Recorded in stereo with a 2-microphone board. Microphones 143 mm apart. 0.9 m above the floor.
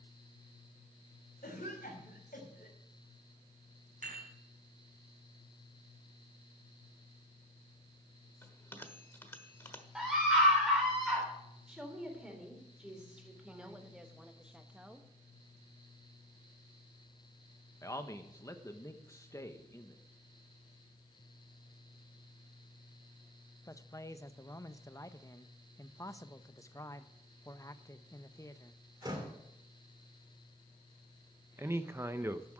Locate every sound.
1.4 s a cough: 85° left, 5 m
4.0 s dishes clattering: 70° right (ahead or behind), 5 m
8.4 s a bell: 15° left (ahead or behind), 1.2 m
9.9 s a scream: 5° right (ahead or behind), 3.5 m
11.7 s a woman speaking: 5° right (ahead or behind), 3.5 m
13.4 s a woman speaking: 5° right (ahead or behind), 1.2 m
17.8 s a man speaking: 20° left (ahead or behind), 1.0 m
23.7 s a man speaking: 25° left (ahead or behind), 0.6 m
29.0 s a door slam: 30° right (ahead or behind), 2.5 m
31.6 s a man speaking: 15° right (ahead or behind), 0.5 m